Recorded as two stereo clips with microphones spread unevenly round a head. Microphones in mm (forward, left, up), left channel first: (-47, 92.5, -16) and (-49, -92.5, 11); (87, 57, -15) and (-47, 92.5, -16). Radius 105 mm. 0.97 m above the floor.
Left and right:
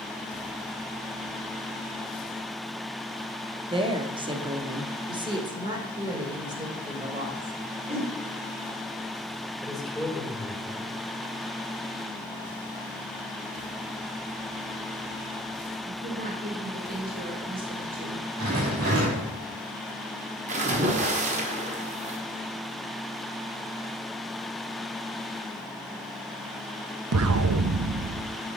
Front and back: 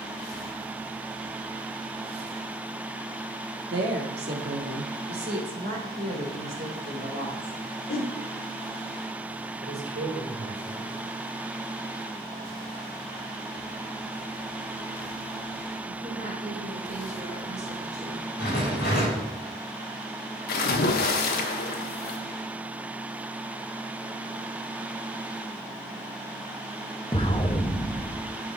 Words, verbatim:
There, said William. You see, it's not here that he's looking for the lost. What is he looking for?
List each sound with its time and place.
3.7 s a woman speaking: 155° right, 1.4 m; by 7.5 s 160° right, 3.5 m
7.9 s a whoosh: 25° right, 1.8 m
9.6 s a man speaking: straight behind, 4.5 m
15.8 s a woman speaking: 135° right, 3.5 m
18.4 s a rattle: 60° right, 5.5 m
20.5 s a splash: 30° right, 1.1 m
27.1 s an explosion: 85° right, 0.6 m